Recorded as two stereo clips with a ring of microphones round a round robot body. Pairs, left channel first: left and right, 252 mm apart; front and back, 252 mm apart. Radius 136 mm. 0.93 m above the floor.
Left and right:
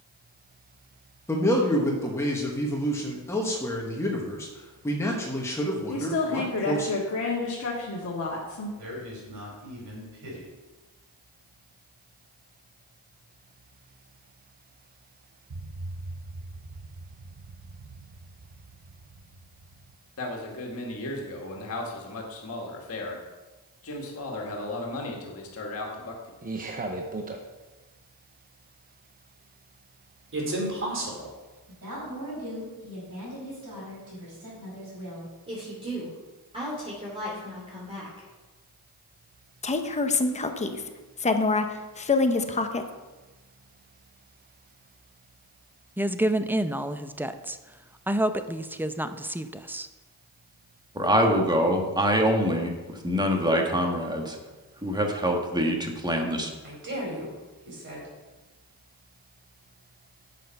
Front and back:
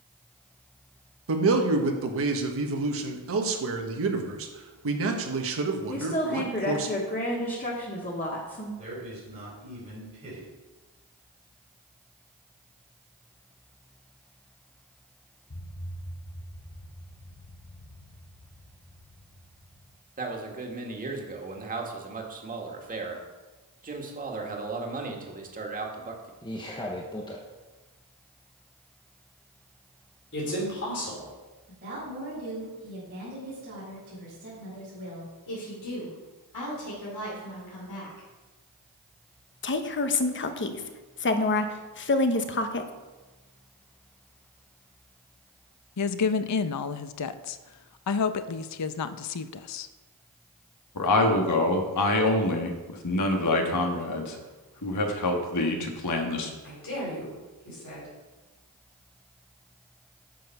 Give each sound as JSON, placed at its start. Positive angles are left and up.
{"t": 1.3, "sound": "a man speaking", "azimuth_deg": 170, "distance_m": 1.4}
{"t": 5.9, "sound": "a woman speaking", "azimuth_deg": 55, "distance_m": 1.7}
{"t": 8.8, "sound": "a man speaking", "azimuth_deg": -110, "distance_m": 5.0}
{"t": 15.5, "sound": "an explosion", "azimuth_deg": -55, "distance_m": 0.6}
{"t": 20.2, "sound": "a man speaking", "azimuth_deg": 125, "distance_m": 1.9}
{"t": 26.4, "sound": "a man speaking", "azimuth_deg": -65, "distance_m": 0.8}
{"t": 30.3, "sound": "a man speaking", "azimuth_deg": -50, "distance_m": 3.5}
{"t": 31.7, "sound": "a woman speaking", "azimuth_deg": -120, "distance_m": 6.0}
{"t": 35.5, "sound": "a woman speaking", "azimuth_deg": -20, "distance_m": 3.0}
{"t": 39.6, "sound": "a woman speaking", "azimuth_deg": 30, "distance_m": 1.0}
{"t": 46.0, "sound": "a woman speaking", "azimuth_deg": -10, "distance_m": 0.6}
{"t": 51.0, "sound": "a man speaking", "azimuth_deg": -15, "distance_m": 1.6}
{"t": 56.6, "sound": "a woman speaking", "azimuth_deg": -45, "distance_m": 5.0}